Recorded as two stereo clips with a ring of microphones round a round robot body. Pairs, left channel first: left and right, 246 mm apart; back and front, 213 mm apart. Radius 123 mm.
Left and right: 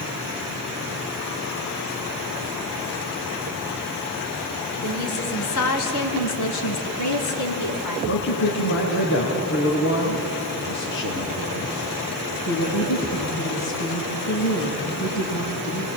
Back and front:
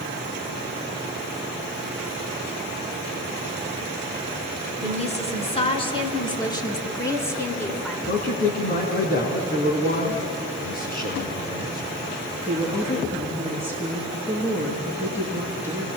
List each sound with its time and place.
4.8 s a woman speaking: 125° left, 3.5 m; by 8.0 s 100° left, 4 m
8.1 s a man speaking: 135° left, 3 m
12.5 s a woman speaking: 105° left, 3.5 m